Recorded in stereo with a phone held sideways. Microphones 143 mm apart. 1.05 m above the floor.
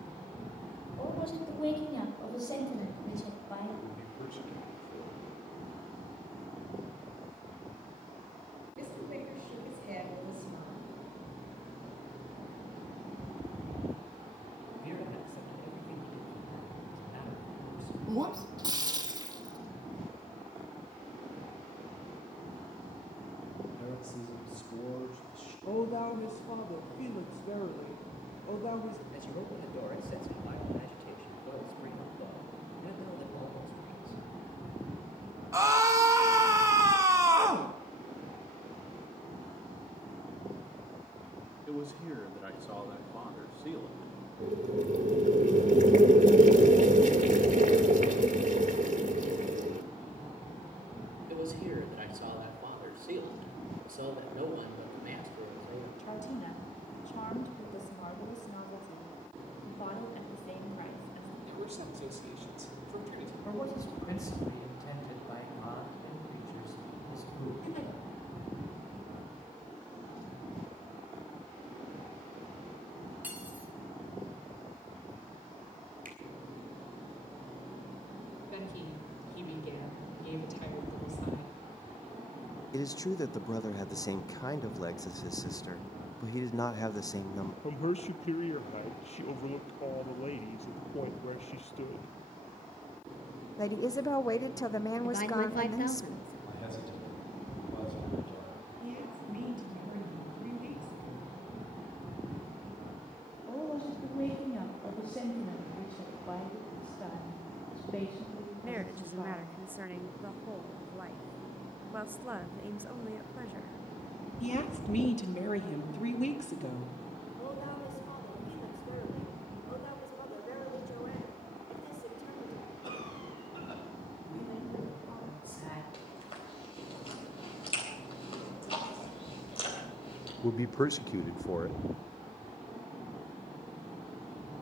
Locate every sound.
1.0 s a woman speaking: 40° left (ahead or behind), 5 m; by 3.7 s 15° left (ahead or behind), 7 m
3.8 s a man speaking: 80° left, 3 m
8.8 s a woman speaking: 75° right (ahead or behind), 6.5 m
14.8 s a man speaking: 60° left (ahead or behind), 4.5 m
18.1 s breaking glass: 25° right (ahead or behind), 1.4 m
23.6 s a man speaking: 45° left (ahead or behind), 2.5 m
25.6 s a woman speaking: 55° left (ahead or behind), 1.0 m
29.1 s a man speaking: 75° left (ahead or behind), 3.5 m
35.5 s a scream: 20° right (ahead or behind), 1.2 m
41.7 s a man speaking: centre (ahead or behind), 1.2 m
44.4 s boiling: 65° right (ahead or behind), 1.6 m
51.3 s a man speaking: 75° right (ahead or behind), 3.5 m
56.0 s a woman speaking: 55° left (ahead or behind), 2.5 m
61.5 s a man speaking: 50° right (ahead or behind), 3.5 m
63.4 s a man speaking: 25° left (ahead or behind), 5 m
67.6 s a giggle: 55° left (ahead or behind), 4 m
73.2 s cutlery clinking: 10° right (ahead or behind), 2.5 m
76.0 s a finger snap: 70° right (ahead or behind), 4.5 m
78.5 s a woman speaking: 55° left (ahead or behind), 4 m
82.7 s a man speaking: 25° left (ahead or behind), 0.5 m
87.6 s a man speaking: 50° left (ahead or behind), 0.6 m
93.6 s a woman speaking: 25° left (ahead or behind), 0.6 m
95.0 s a woman speaking: 75° left (ahead or behind), 1.0 m
96.5 s a man speaking: 35° left (ahead or behind), 7 m
98.8 s a woman speaking: 75° right (ahead or behind), 6.5 m
103.5 s a woman speaking: 10° left (ahead or behind), 2.5 m
108.6 s a woman speaking: 15° right (ahead or behind), 0.7 m
114.4 s a woman speaking: 55° left (ahead or behind), 2 m
117.4 s a woman speaking: 55° left (ahead or behind), 4 m
122.8 s a cough: 30° left (ahead or behind), 8 m
124.3 s a woman speaking: 10° left (ahead or behind), 9 m
125.9 s chewing: 40° left (ahead or behind), 4 m
130.4 s a man speaking: 25° left (ahead or behind), 0.5 m